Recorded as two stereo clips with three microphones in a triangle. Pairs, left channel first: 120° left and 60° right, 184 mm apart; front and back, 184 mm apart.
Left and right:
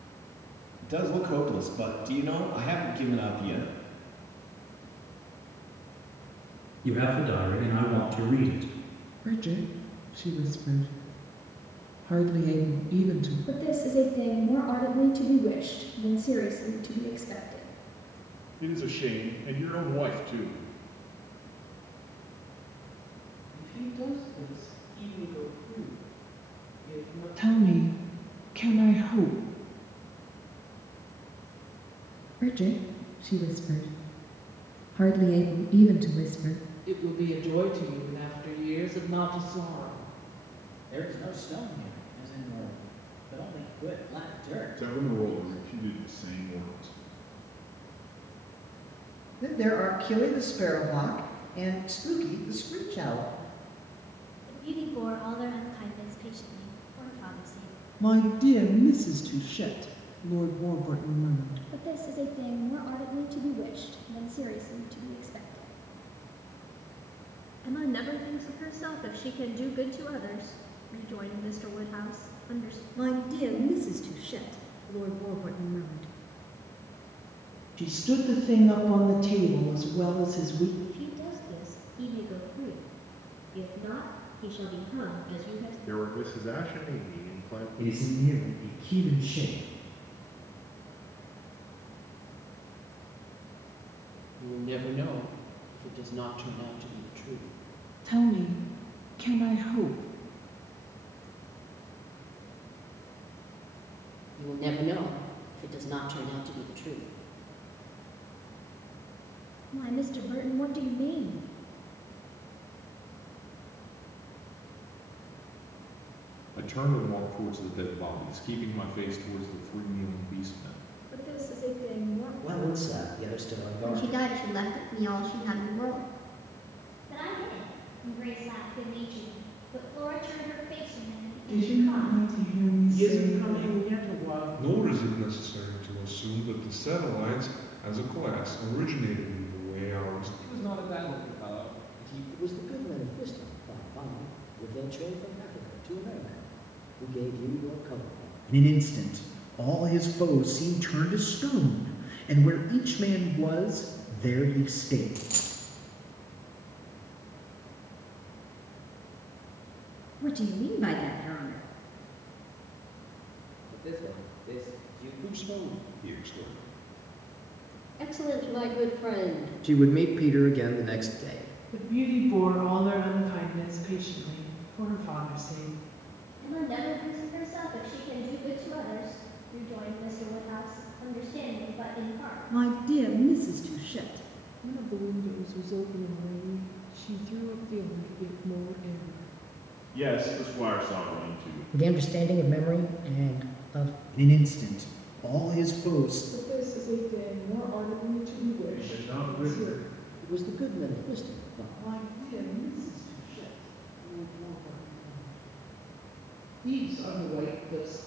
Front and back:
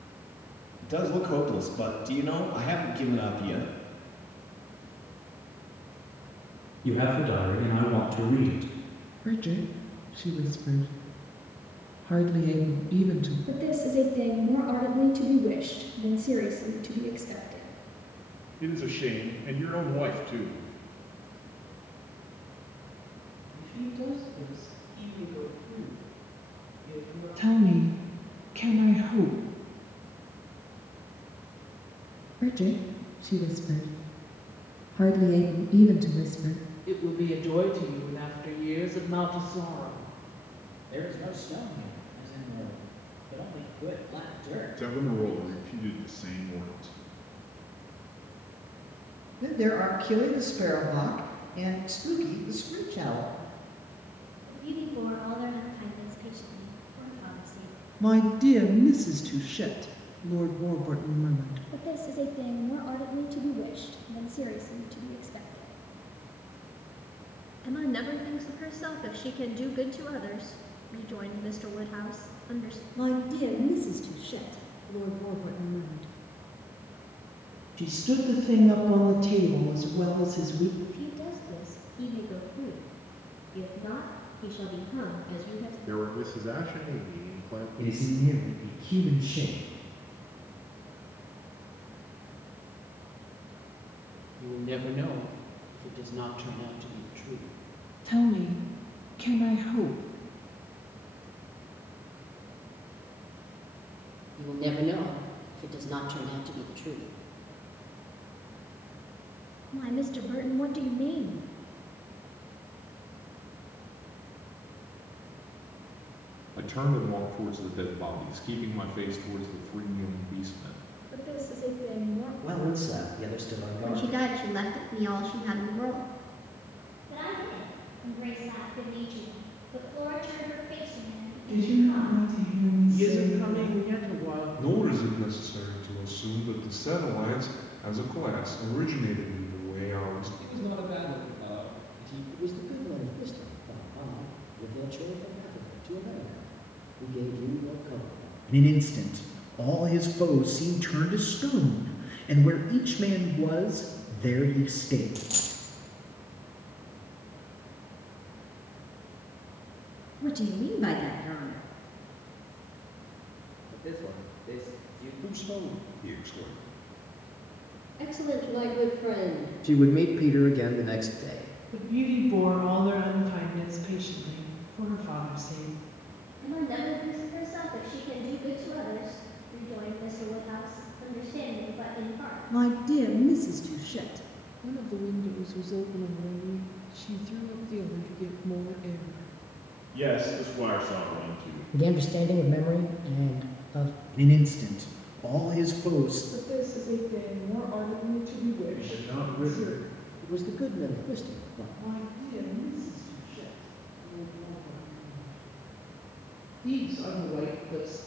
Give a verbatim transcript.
It does look hopeless, but do you know, I haven't given up yet. You have the diary, and I want to read it. Bridget, she whispered, hardly able even to... But this is a thing more ardently to be wished than seriously to be expected. It is a shame, and your own wife, too. If he does this, he will go through. If not... Tell me, can I hope? Bridget, she whispered, hardly able even to whisper. It will be a joy to you in after years, if not a sorrow. There is no stone here, as in war, but only good black dirt. Governor Roller repeated the same words. Then there are Killy the Sparrowhawk and Spooky the Screech Owl. The beauty bore all their kindness patiently, for policy. My dear Missus Touchette, Lord Warburton murmured. But this is a thing more ardently to be wished than seriously to be expected. Emma never thinks of herself if she can do good to others, rejoined Mister Woodhouse. Under My dear Missus Touchette, Lord Warburton murmured. She stood the thing up on the table as well as his weak. If he does this, he may go free. If not, he shall be hung as you have said. There were Missus Ash and Amy in plan. It is nearly a human shame. You will never know if it does not turn out to be true. Tell me, can I hope? You will never know if it does not turn out to be the truth. Why, Mister Burton, what do you mean? I turned and walked towards the dead bodies, keeping my face towards the three kneeling beastmen. But this is a thing more... Well, what's that? The other stood on guard. When she died, she left me all she had in the world. But I didn't. And Grace laughed good-naturedly. But Flora turned her face from him. Did you not want to hear me say... He isn't coming yet a while. Nor is it necessary to assume that the satellites, as a class, originated in the way ours... It was not a battle for power. It was the equivalent of wisdom, thought I, with their trade from Africa to America, who gave you your color. In an instant, all his foes seemed turned to stone, and where each man was, there he stayed. What do you mean by that, Your Honor? But this one, this Duke Stone, he exclaimed. Excellent, my good friend. She would meet Peter again the next day. But Beauty bore all their unkindness patiently, for her father's sake. Emma never thinks of herself if she can do good to others, rejoined Mister Woodhouse, understanding but in part. My dear Missus Touchette. One of the windows was open on the way. She threw up the other to get more air. Yes, the squire saw her in too. The understanding of memory and of... In an instant, all his foes... But this is a thing more ardently to be wished. It not whispered. It was the good men of wisdom. My dear Missus Touchette. These are the white cliffs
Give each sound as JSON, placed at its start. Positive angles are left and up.
{"t": 0.8, "sound": "a man speaking", "azimuth_deg": -40, "distance_m": 2.5}
{"t": 6.8, "sound": "a man speaking", "azimuth_deg": -45, "distance_m": 4.0}
{"t": 9.2, "sound": "a woman speaking", "azimuth_deg": -55, "distance_m": 1.5}
{"t": 13.5, "sound": "a woman speaking", "azimuth_deg": 170, "distance_m": 2.5}
{"t": 18.6, "sound": "a man speaking", "azimuth_deg": -105, "distance_m": 1.9}
{"t": 23.5, "sound": "a woman speaking", "azimuth_deg": -165, "distance_m": 3.5}
{"t": 27.4, "sound": "a woman speaking", "azimuth_deg": -140, "distance_m": 1.9}
{"t": 32.4, "sound": "a woman speaking", "azimuth_deg": 50, "distance_m": 1.6}
{"t": 36.9, "sound": "a woman speaking", "azimuth_deg": -75, "distance_m": 4.5}
{"t": 40.9, "sound": "a man speaking", "azimuth_deg": -125, "distance_m": 4.0}
{"t": 44.8, "sound": "a man speaking", "azimuth_deg": -85, "distance_m": 1.8}
{"t": 49.4, "sound": "a man speaking", "azimuth_deg": -160, "distance_m": 2.0}
{"t": 54.5, "sound": "a woman speaking", "azimuth_deg": -150, "distance_m": 2.5}
{"t": 58.0, "sound": "a woman speaking", "azimuth_deg": 95, "distance_m": 1.2}
{"t": 61.7, "sound": "a woman speaking", "azimuth_deg": -25, "distance_m": 1.3}
{"t": 67.6, "sound": "a woman speaking", "azimuth_deg": 75, "distance_m": 1.0}
{"t": 73.0, "sound": "a woman speaking", "azimuth_deg": 20, "distance_m": 1.2}
{"t": 77.8, "sound": "a woman speaking", "azimuth_deg": -140, "distance_m": 2.5}
{"t": 80.8, "sound": "a woman speaking", "azimuth_deg": -30, "distance_m": 2.5}
{"t": 85.9, "sound": "a man speaking", "azimuth_deg": -175, "distance_m": 1.4}
{"t": 87.8, "sound": "a man speaking", "azimuth_deg": -120, "distance_m": 2.0}
{"t": 94.4, "sound": "a woman speaking", "azimuth_deg": -105, "distance_m": 2.0}
{"t": 98.0, "sound": "a woman speaking", "azimuth_deg": -25, "distance_m": 1.2}
{"t": 104.4, "sound": "a woman speaking", "azimuth_deg": -125, "distance_m": 2.5}
{"t": 109.7, "sound": "a woman speaking", "azimuth_deg": 80, "distance_m": 1.2}
{"t": 116.6, "sound": "a man speaking", "azimuth_deg": 120, "distance_m": 1.4}
{"t": 121.1, "sound": "a woman speaking", "azimuth_deg": 55, "distance_m": 1.6}
{"t": 122.4, "sound": "a man speaking", "azimuth_deg": -105, "distance_m": 3.5}
{"t": 123.8, "sound": "a woman speaking", "azimuth_deg": 125, "distance_m": 1.5}
{"t": 127.1, "sound": "a woman speaking", "azimuth_deg": -135, "distance_m": 2.5}
{"t": 131.5, "sound": "a woman speaking", "azimuth_deg": -145, "distance_m": 4.0}
{"t": 132.9, "sound": "a woman speaking", "azimuth_deg": -110, "distance_m": 2.5}
{"t": 134.6, "sound": "a man speaking", "azimuth_deg": -50, "distance_m": 2.5}
{"t": 140.4, "sound": "a man speaking", "azimuth_deg": -160, "distance_m": 4.0}
{"t": 142.3, "sound": "a man speaking", "azimuth_deg": -155, "distance_m": 3.0}
{"t": 148.5, "sound": "a man speaking", "azimuth_deg": 65, "distance_m": 1.1}
{"t": 155.2, "sound": "a dropped coin", "azimuth_deg": 135, "distance_m": 0.9}
{"t": 160.2, "sound": "a woman speaking", "azimuth_deg": 45, "distance_m": 1.9}
{"t": 163.7, "sound": "a man speaking", "azimuth_deg": -75, "distance_m": 4.0}
{"t": 165.2, "sound": "a man speaking", "azimuth_deg": -65, "distance_m": 2.5}
{"t": 168.0, "sound": "a woman speaking", "azimuth_deg": -145, "distance_m": 4.5}
{"t": 169.6, "sound": "a man speaking", "azimuth_deg": 25, "distance_m": 1.3}
{"t": 171.7, "sound": "a woman speaking", "azimuth_deg": -135, "distance_m": 3.0}
{"t": 176.4, "sound": "a woman speaking", "azimuth_deg": -110, "distance_m": 3.5}
{"t": 182.5, "sound": "a woman speaking", "azimuth_deg": 0, "distance_m": 1.1}
{"t": 184.6, "sound": "a woman speaking", "azimuth_deg": -90, "distance_m": 1.5}
{"t": 189.9, "sound": "a man speaking", "azimuth_deg": -135, "distance_m": 2.5}
{"t": 191.7, "sound": "a man speaking", "azimuth_deg": 40, "distance_m": 1.3}
{"t": 194.1, "sound": "a man speaking", "azimuth_deg": 110, "distance_m": 1.4}
{"t": 196.3, "sound": "a woman speaking", "azimuth_deg": -105, "distance_m": 4.5}
{"t": 198.7, "sound": "a man speaking", "azimuth_deg": -120, "distance_m": 3.0}
{"t": 200.2, "sound": "a man speaking", "azimuth_deg": -65, "distance_m": 1.9}
{"t": 201.8, "sound": "a woman speaking", "azimuth_deg": -135, "distance_m": 4.5}
{"t": 206.6, "sound": "a woman speaking", "azimuth_deg": -80, "distance_m": 3.5}